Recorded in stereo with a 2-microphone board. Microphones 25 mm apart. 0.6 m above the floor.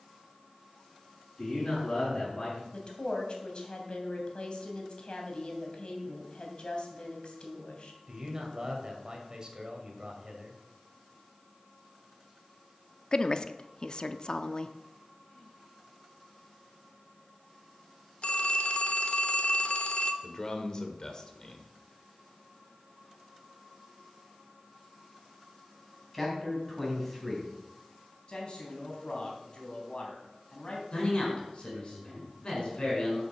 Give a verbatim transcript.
Do you not love that light? The torch, which had been replaced in its cavity in the pavement, had just been extinguished. Do you not love that white-faced girl you brought hither? Couldn't risk it, he asserted solemnly. The drums of destiny. Chapter twenty-three. Tang Soon, the little frog, drew a little water, and right... Dining out, said Missus Bennet. That is very unlike...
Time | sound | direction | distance
1.4 | a man speaking | 35° left (ahead or behind) | 7 m
2.7 | a woman speaking | 45° left (ahead or behind) | 3 m
8.1 | a man speaking | 30° right (ahead or behind) | 3 m
13.1 | a woman speaking | 35° left (ahead or behind) | 0.7 m
18.2 | a phone ringing | 50° left (ahead or behind) | 1.2 m
20.2 | a man speaking | 35° left (ahead or behind) | 2.0 m
26.1 | a man speaking | 10° left (ahead or behind) | 5 m
28.3 | a man speaking | 40° left (ahead or behind) | 3.5 m
30.9 | a man speaking | 45° left (ahead or behind) | 6 m